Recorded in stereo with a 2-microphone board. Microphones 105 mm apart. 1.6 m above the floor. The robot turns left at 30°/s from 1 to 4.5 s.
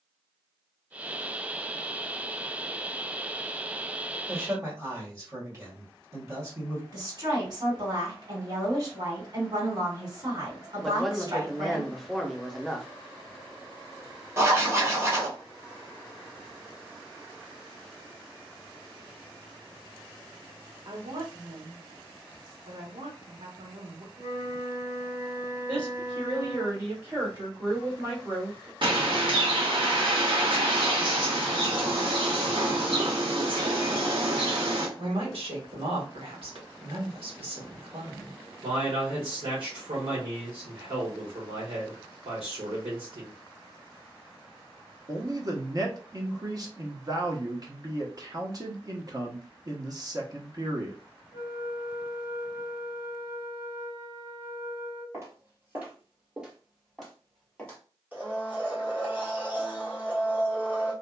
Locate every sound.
4.3 s a man speaking: 30° right (ahead or behind), 1.5 m; by 6.8 s 35° right (ahead or behind), 1.5 m
6.9 s a woman speaking: 45° right (ahead or behind), 1.9 m
10.8 s a man speaking: centre (ahead or behind), 0.6 m
14.4 s writing: 30° right (ahead or behind), 0.8 m
20.9 s a woman speaking: 60° right (ahead or behind), 1.2 m
24.1 s a flute: 45° right (ahead or behind), 1.9 m
25.7 s a woman speaking: 40° right (ahead or behind), 1.4 m
28.8 s a bird: 55° right (ahead or behind), 0.8 m
35.0 s a woman speaking: 75° right (ahead or behind), 1.5 m
38.6 s a man speaking: 65° right (ahead or behind), 1.2 m
45.1 s a man speaking: 40° right (ahead or behind), 0.8 m
51.3 s a flute: 40° right (ahead or behind), 0.9 m
55.1 s footsteps: 30° right (ahead or behind), 1.8 m; by 57.8 s 15° left (ahead or behind), 1.8 m
58.1 s a blender: 15° right (ahead or behind), 1.2 m